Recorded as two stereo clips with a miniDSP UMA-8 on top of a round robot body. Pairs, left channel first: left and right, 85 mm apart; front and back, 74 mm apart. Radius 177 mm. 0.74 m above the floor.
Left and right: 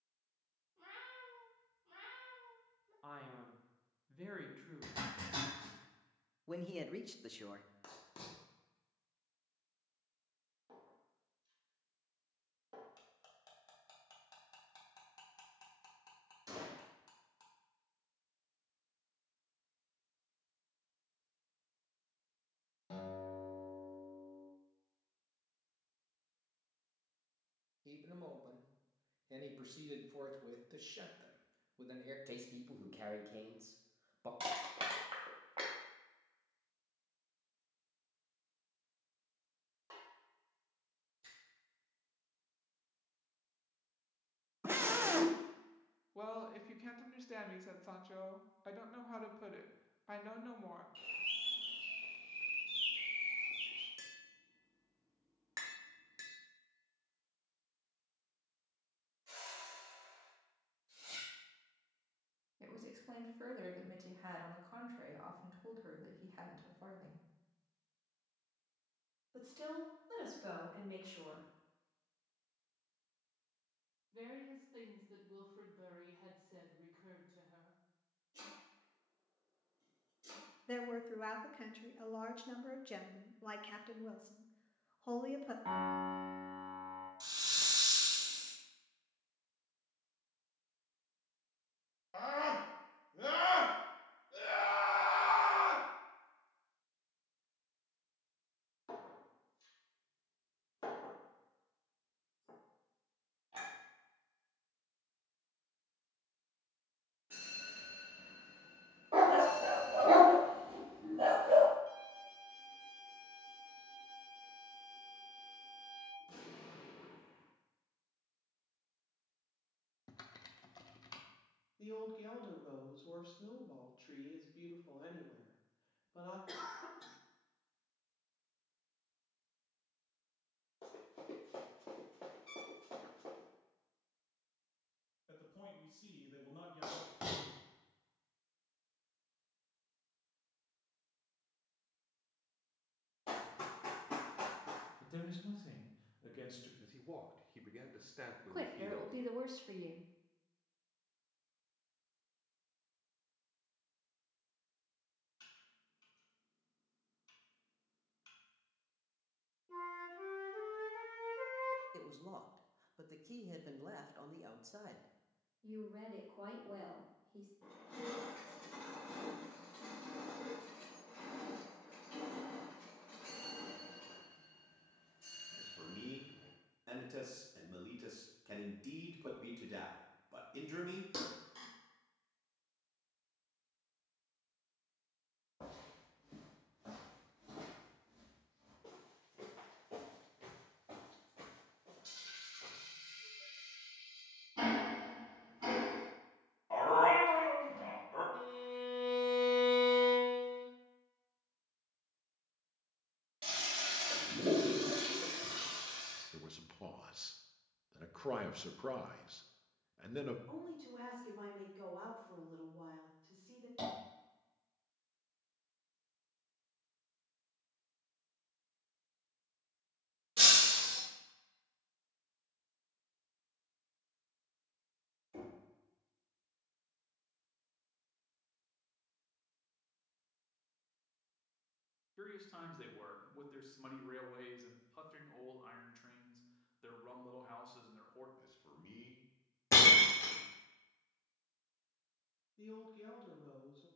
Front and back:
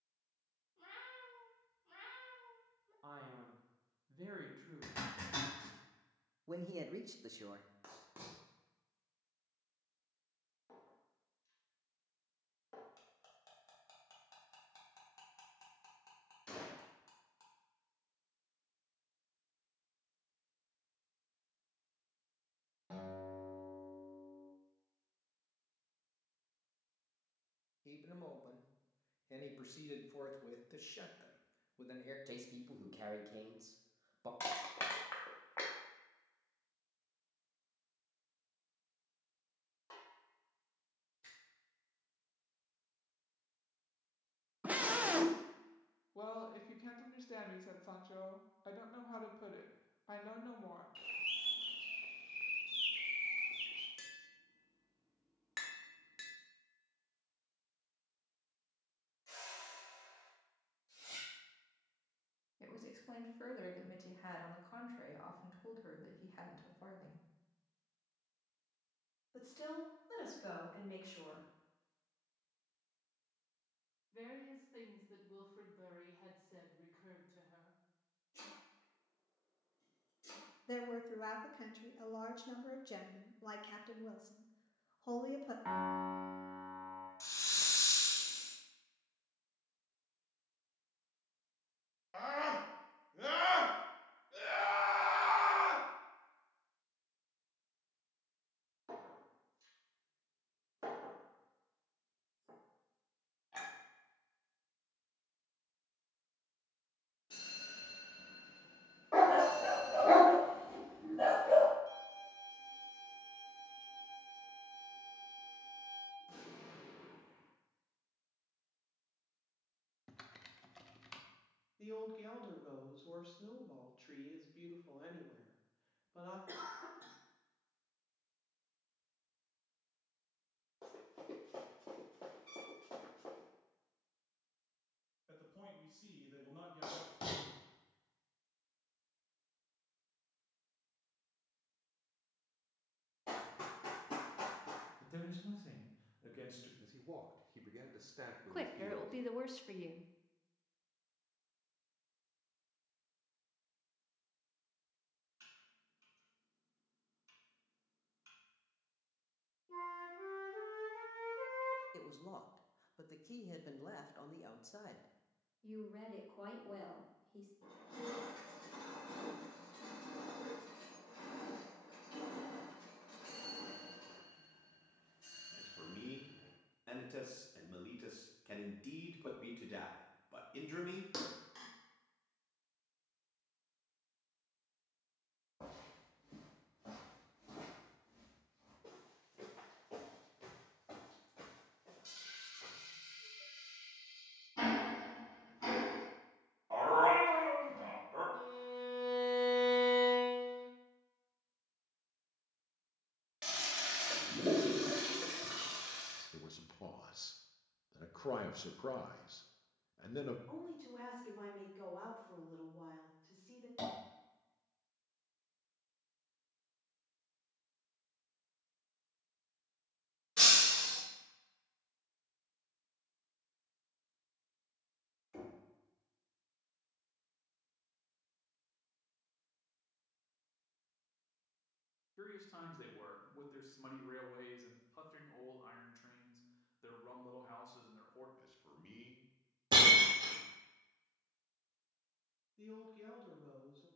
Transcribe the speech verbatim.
I am very true. When he had reached the shore, keeping them open, and he proceeded forthwith to shut them with an air. Chase people who carry canes. But Well, if you can't understand me, said Sancho, I don't know how to put it. I know no more. It was explained further that Mitty had, on the contrary, often told her that he hadn't a farthing. But still, let us go and make sure. Various things that Wilfrid Bury had said recurred to her. There were throughout the country a large number of gentlemen, like Captain Wilson, wholly opposed. Ah! Ah! Ah! The old Guelder rose or snowball tree is beautiful anywhere, but I... At the point we see, they will not give up. But there is nothing against... As he walked, he began to stamp with his heels. Quick, or it will be the worse for you. It was locked, but the key had been left on the outside. You read it quite well. He's... As for me, Anytus and Meletus can indeed put me to death, but injure me? There was a pause, then a cry of surprise, and then a... Only to ask if I may go out for a little while to see the... Curious times they were, with their smutty railways and puttering old iron trains, their rum little houses and their hort... As for me... The old Guelder rose...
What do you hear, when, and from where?
0.8 s a cat meowing: 30° right, 0.9 m; by 2.9 s 95° right, 2.0 m
3.0 s a man speaking: 170° right, 0.8 m
4.8 s a zipper: 70° right, 2 m
6.5 s a man speaking: 175° right, 0.5 m
7.8 s writing: 115° left, 0.7 m
10.7 s a clink: 55° right, 0.9 m
13.0 s cutlery clinking: 45° left, 0.8 m
16.5 s a gunshot: 75° right, 1.3 m
22.9 s a guitar: 105° left, 0.7 m
27.9 s a man speaking: 50° right, 0.8 m
32.3 s a man speaking: 145° right, 0.8 m
34.4 s crushing: 65° right, 0.6 m
39.9 s a snare drum: 45° right, 1.7 m
41.2 s a finger snap: 75° right, 2.0 m
44.6 s a scream: 130° right, 0.6 m
46.1 s a woman speaking: straight ahead, 0.7 m
51.0 s a bird: 100° right, 0.6 m
54.0 s tapping: 95° right, 1.2 m
59.3 s a whoosh: 45° right, 0.8 m
62.6 s a woman speaking: 45° right, 1.1 m
69.3 s a woman speaking: 45° right, 1.7 m
74.1 s a woman speaking: 60° right, 1.8 m
78.3 s chopping: 50° right, 1.9 m
80.7 s a woman speaking: 15° left, 0.7 m
85.7 s a piano: 105° right, 0.7 m
87.2 s a hiss: 50° right, 0.6 m
92.1 s a scream: 85° left, 1.1 m
98.9 s a clink: 130° left, 1.4 m
103.5 s a clink: 90° right, 1.9 m
107.3 s a bell: 20° right, 0.5 m
109.1 s a dog barking: 85° right, 1.5 m
111.9 s a violin: 45° right, 1.0 m
116.2 s an explosion: 60° left, 1.3 m
120.1 s typing on a keyboard: 80° left, 0.6 m
121.8 s a woman speaking: 80° left, 1.3 m
126.5 s a cough: 175° right, 0.9 m
130.8 s running footsteps: 90° left, 1.5 m; by 133.5 s 60° right, 1.7 m
132.5 s a trumpet: 75° left, 1.4 m
135.3 s a man speaking: 95° left, 1.5 m
136.8 s writing: 10° right, 1.0 m
143.3 s running footsteps: 75° left, 1.3 m; by 144.9 s 45° right, 1.3 m
145.0 s a man speaking: 55° left, 1.0 m
146.8 s a man speaking: 160° right, 0.6 m
148.5 s a woman speaking: 90° right, 0.6 m
155.4 s typing on a keyboard: 130° left, 1.5 m
159.7 s a flute: 10° right, 0.6 m
161.9 s a woman speaking: 45° right, 0.6 m
165.6 s a woman speaking: 90° right, 1.4 m
167.6 s crushing: 15° left, 0.6 m
173.2 s a bell: 50° left, 1.0 m
175.5 s a man speaking: 65° right, 1.0 m
181.1 s a thud: 95° right, 0.8 m
185.6 s footsteps: 55° left, 1.3 m; by 188.7 s 75° right, 2.5 m
188.8 s footsteps: 130° left, 0.8 m; by 192.8 s 80° right, 3.5 m
192.0 s a dropped coin: 60° right, 1.8 m
194.6 s ticking: 50° right, 2 m
196.7 s a dog barking: 135° left, 1.1 m
198.3 s a violin: 10° right, 1.4 m
203.4 s a toilet flushing: 100° right, 1.0 m
206.3 s a man speaking: 10° right, 0.6 m
210.5 s a woman speaking: 65° right, 2 m
213.8 s tapping: 60° right, 2 m
220.4 s breaking glass: 80° right, 1.1 m
225.3 s knocking: 95° right, 1.8 m
232.2 s a man speaking: 10° left, 1.1 m
238.4 s a man speaking: 90° left, 0.9 m
239.7 s breaking glass: 150° left, 0.5 m
242.6 s a woman speaking: 95° left, 1.7 m